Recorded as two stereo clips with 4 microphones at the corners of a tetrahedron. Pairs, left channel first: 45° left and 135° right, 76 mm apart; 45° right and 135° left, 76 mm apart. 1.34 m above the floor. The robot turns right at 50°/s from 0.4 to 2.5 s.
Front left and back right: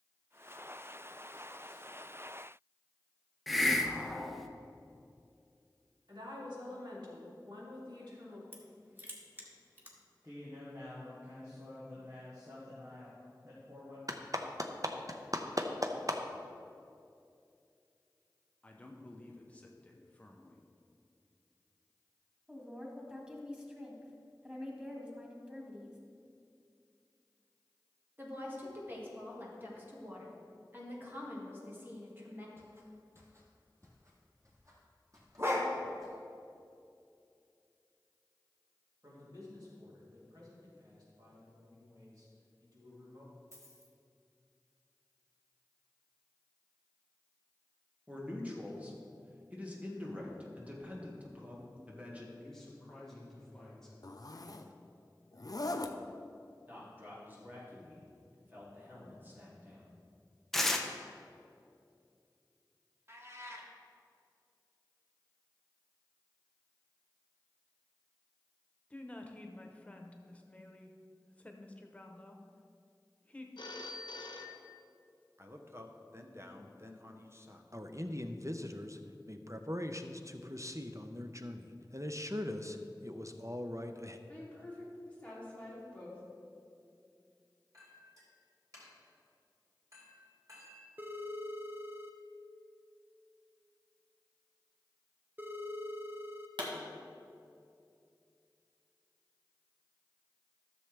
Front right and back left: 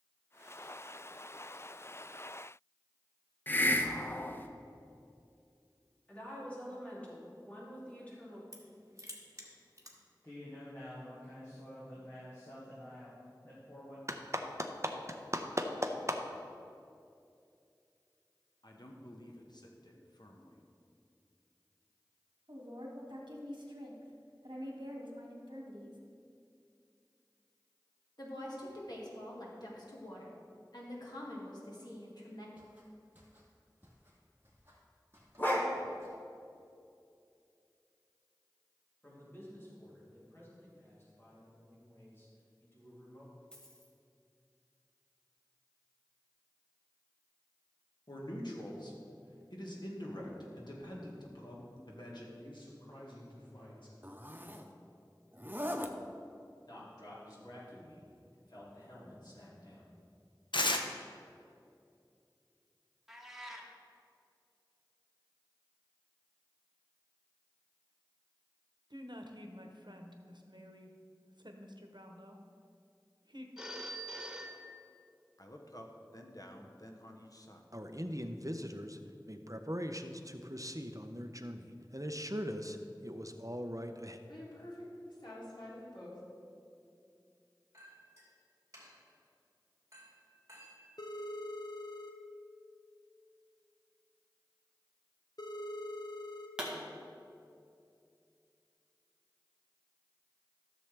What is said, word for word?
And I was elemental, one with the eternal. Do you know now what kind of soil demands self-denial, that for what they... I don't believe it, said Din firmly. O Lord, wilt thou give me strength, that I may bear with mine infirmities? The boys took to baseball like ducks to water, and the common was the scene of tremendous... From the business quarter, they presently passed by the winding ways into a remote For neutrals, it is indirect and dependent upon. Imagine me surprising to fight. Doc dropped his brachyweave and felt the helmet snap down. Do not heed my friend, Miss Maylie, said Mister Brownlow. He... I looked up, then down, then on each side. Our Indian visitors made preparations to proceed on their journey and assured us it was all right ahead. I am perfectly satisfied with both.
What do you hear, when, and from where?
3.5 s a hiss: 45° right, 0.6 m
6.1 s a woman speaking: 115° right, 3 m
8.5 s crushing: 170° left, 1.2 m
10.2 s a man speaking: 90° right, 1.8 m
14.1 s a clap: 175° right, 0.6 m
18.6 s a man speaking: 25° right, 0.9 m
22.5 s a woman speaking: 150° left, 1.8 m
28.2 s a woman speaking: 75° right, 1.8 m
32.6 s footsteps: 165° right, 1.6 m; by 36.2 s 170° right, 3.5 m
35.4 s a dog barking: 95° right, 1.4 m
39.0 s a man speaking: 105° right, 3 m
43.5 s a dropped coin: 120° right, 1.4 m
48.1 s a man speaking: 65° right, 1.7 m
52.4 s a man speaking: 40° right, 1.8 m
54.0 s a zipper: 75° left, 0.6 m
56.7 s a man speaking: 70° right, 2.5 m
60.5 s tearing paper: 40° right, 0.6 m
63.1 s a cat meowing: 140° right, 0.9 m
68.9 s a woman speaking: 115° left, 0.9 m
73.6 s a phone ringing: 55° left, 0.9 m
75.4 s a man speaking: 80° right, 0.9 m
77.7 s a man speaking: straight behind, 0.5 m
84.3 s a woman speaking: 25° right, 3 m
87.7 s a clink: 175° right, 2.5 m
91.0 s a phone ringing: 75° right, 0.7 m
96.6 s a pop: 145° right, 1.7 m